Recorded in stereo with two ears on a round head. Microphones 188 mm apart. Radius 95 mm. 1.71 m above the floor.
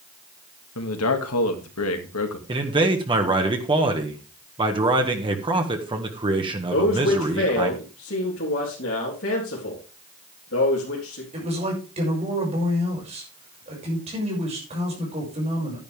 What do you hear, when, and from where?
0.8 s a man speaking: 80° left, 2.5 m
2.5 s a man speaking: 25° right (ahead or behind), 1.5 m
6.7 s a man speaking: 60° left (ahead or behind), 4 m
11.3 s a man speaking: 30° right (ahead or behind), 6.5 m